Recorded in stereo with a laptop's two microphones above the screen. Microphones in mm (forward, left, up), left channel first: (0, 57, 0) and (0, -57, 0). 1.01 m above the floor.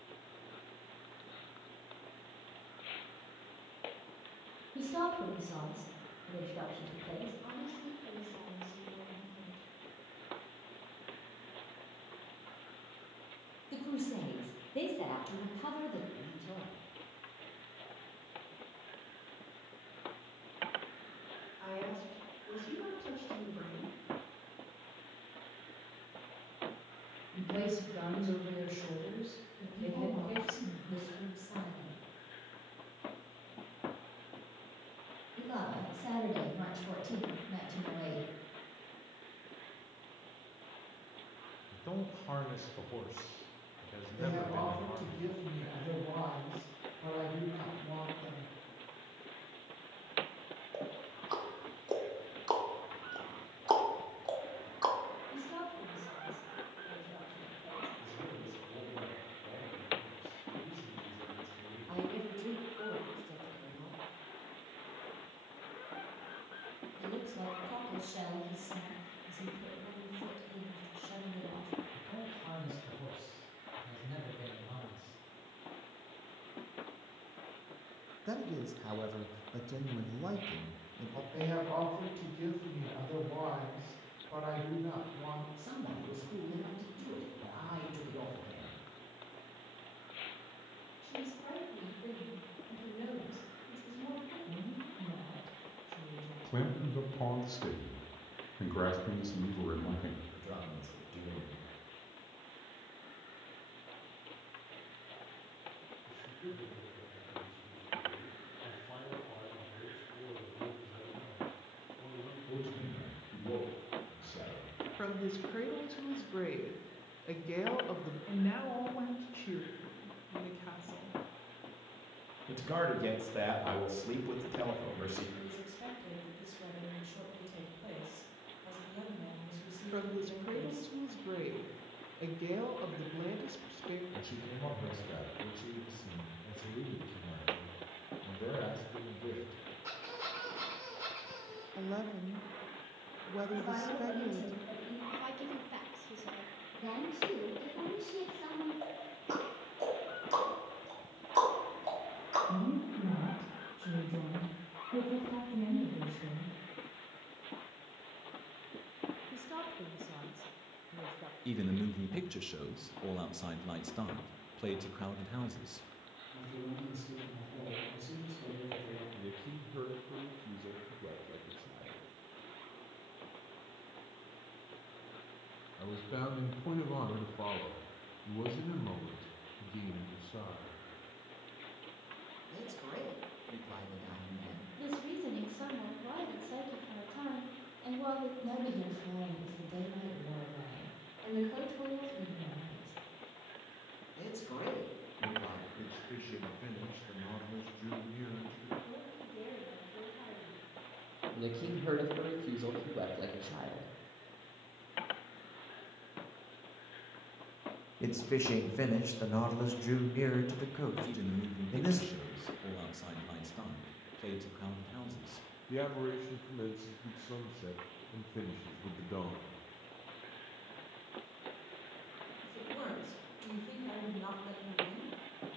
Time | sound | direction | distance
4.8 | a woman speaking | 15° right (ahead or behind) | 1.2 m
7.4 | a woman speaking | 65° right (ahead or behind) | 2.5 m
13.7 | a woman speaking | 60° left (ahead or behind) | 1.4 m
16.1 | a man speaking | 25° left (ahead or behind) | 0.8 m
21.6 | a woman speaking | 20° right (ahead or behind) | 2.5 m
27.3 | a woman speaking | 50° right (ahead or behind) | 2.5 m
29.6 | a woman speaking | 55° left (ahead or behind) | 3 m
35.4 | a woman speaking | 35° right (ahead or behind) | 2.0 m
41.7 | a man speaking | 25° left (ahead or behind) | 0.6 m
44.2 | a woman speaking | 70° right (ahead or behind) | 2.5 m
50.7 | ticking | 40° right (ahead or behind) | 0.9 m
55.3 | a woman speaking | 35° right (ahead or behind) | 3 m
58.0 | a man speaking | 65° right (ahead or behind) | 1.9 m
61.9 | a woman speaking | 30° right (ahead or behind) | 1.1 m
67.0 | a woman speaking | 65° right (ahead or behind) | 1.1 m
71.9 | a man speaking | 45° right (ahead or behind) | 3 m
78.3 | a man speaking | 30° right (ahead or behind) | 0.6 m
81.3 | a woman speaking | 25° right (ahead or behind) | 2.0 m
85.6 | a man speaking | 55° right (ahead or behind) | 1.1 m
91.0 | a woman speaking | 65° left (ahead or behind) | 3 m
94.5 | a woman speaking | 5° right (ahead or behind) | 1.8 m
96.4 | a man speaking | 35° left (ahead or behind) | 1.0 m
100.3 | a man speaking | 70° right (ahead or behind) | 1.4 m
106.0 | a man speaking | centre (ahead or behind) | 2.5 m
112.5 | a man speaking | 55° left (ahead or behind) | 1.6 m
115.0 | a woman speaking | 10° left (ahead or behind) | 0.8 m
118.3 | a woman speaking | 20° left (ahead or behind) | 0.7 m
122.5 | a man speaking | 20° right (ahead or behind) | 0.8 m
125.3 | a woman speaking | 60° right (ahead or behind) | 2.5 m
129.9 | a woman speaking | 60° right (ahead or behind) | 0.6 m
134.1 | a man speaking | 40° left (ahead or behind) | 0.9 m
139.8 | a squeak | 25° right (ahead or behind) | 1.1 m
141.8 | a woman speaking | 30° right (ahead or behind) | 0.5 m
143.5 | a woman speaking | 40° right (ahead or behind) | 2.5 m
145.1 | a woman speaking | 75° right (ahead or behind) | 0.7 m
146.7 | a woman speaking | 35° right (ahead or behind) | 0.9 m
148.8 | ticking | 90° right | 1.6 m
152.5 | a woman speaking | 65° right (ahead or behind) | 1.0 m
159.3 | a woman speaking | 20° right (ahead or behind) | 0.7 m
161.4 | a man speaking | 5° right (ahead or behind) | 0.5 m
166.3 | a man speaking | 70° right (ahead or behind) | 2.5 m
169.1 | a man speaking | 50° right (ahead or behind) | 0.5 m
175.8 | a man speaking | 50° left (ahead or behind) | 0.6 m
182.5 | a man speaking | 25° right (ahead or behind) | 0.8 m
184.8 | a woman speaking | 50° right (ahead or behind) | 1.5 m
188.4 | a woman speaking | 35° right (ahead or behind) | 2.5 m
194.2 | a man speaking | 65° left (ahead or behind) | 1.1 m
195.8 | a man speaking | 15° left (ahead or behind) | 0.8 m
198.8 | a woman speaking | 50° left (ahead or behind) | 1.1 m
201.3 | a man speaking | 45° right (ahead or behind) | 1.0 m
208.0 | a man speaking | 25° left (ahead or behind) | 0.8 m
211.1 | a man speaking | centre (ahead or behind) | 0.6 m
215.7 | a man speaking | 25° left (ahead or behind) | 0.5 m
222.4 | a woman speaking | 25° left (ahead or behind) | 1.9 m